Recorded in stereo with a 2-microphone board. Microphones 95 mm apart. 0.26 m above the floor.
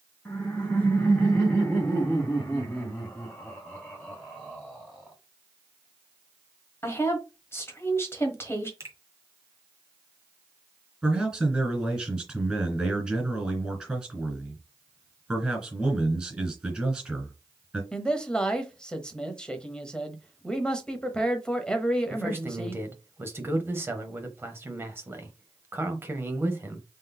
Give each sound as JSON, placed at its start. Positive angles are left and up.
{"t": 0.2, "sound": "laughter", "side_deg": 20, "distance_m": 1.7}
{"t": 6.8, "sound": "a woman speaking", "side_deg": 25, "distance_m": 1.4}
{"t": 8.8, "sound": "a finger snap", "side_deg": -30, "distance_m": 1.6}
{"t": 11.0, "sound": "a man speaking", "side_deg": -10, "distance_m": 2.5}
{"t": 17.9, "sound": "a man speaking", "side_deg": 10, "distance_m": 0.9}
{"t": 22.1, "sound": "a man speaking", "side_deg": -25, "distance_m": 1.0}